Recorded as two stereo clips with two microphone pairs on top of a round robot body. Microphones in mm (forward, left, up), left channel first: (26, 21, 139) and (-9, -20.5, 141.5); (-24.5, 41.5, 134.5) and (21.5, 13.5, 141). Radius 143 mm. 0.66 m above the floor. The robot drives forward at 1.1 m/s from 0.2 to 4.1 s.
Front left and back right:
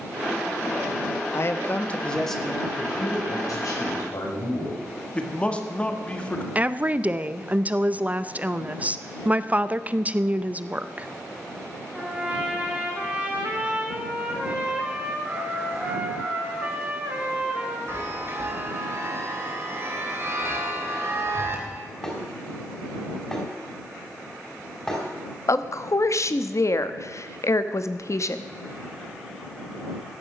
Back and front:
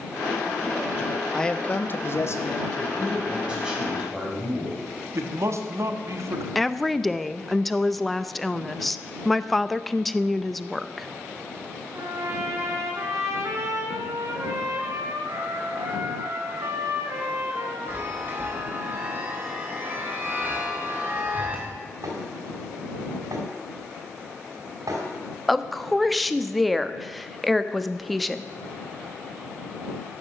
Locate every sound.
1.3 s a man speaking: 75° left, 1.1 m; by 2.7 s 140° left, 1.6 m
2.8 s a man speaking: 35° left, 6 m; by 4.8 s 45° left, 5 m
5.2 s a man speaking: 15° right, 1.9 m
6.5 s a woman speaking: 145° right, 0.8 m
11.9 s a trumpet: 60° right, 3.5 m
17.9 s a chime: 90° right, 3.5 m
22.0 s dishes clattering: 30° right, 4 m
25.5 s a woman speaking: 60° left, 1.0 m